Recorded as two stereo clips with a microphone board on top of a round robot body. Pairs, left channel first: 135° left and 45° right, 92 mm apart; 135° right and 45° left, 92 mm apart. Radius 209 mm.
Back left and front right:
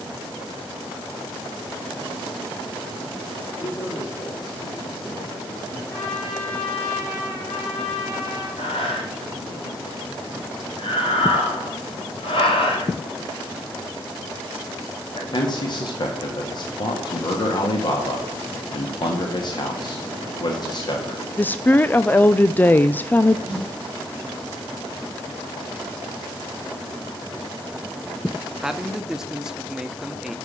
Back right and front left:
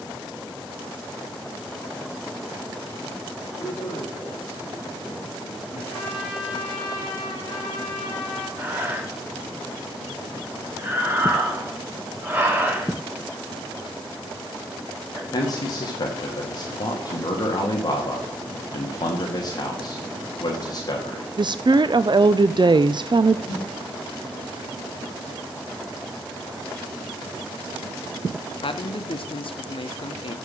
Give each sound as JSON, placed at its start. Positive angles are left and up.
{"t": 3.6, "sound": "a man speaking", "azimuth_deg": 180, "distance_m": 4.5}
{"t": 5.9, "sound": "a trumpet", "azimuth_deg": -175, "distance_m": 6.0}
{"t": 8.6, "sound": "breathing", "azimuth_deg": 115, "distance_m": 3.0}
{"t": 15.3, "sound": "a man speaking", "azimuth_deg": 175, "distance_m": 1.7}
{"t": 21.4, "sound": "a woman speaking", "azimuth_deg": 65, "distance_m": 0.6}
{"t": 23.5, "sound": "a snare drum", "azimuth_deg": 170, "distance_m": 5.5}
{"t": 28.6, "sound": "a man speaking", "azimuth_deg": -130, "distance_m": 1.2}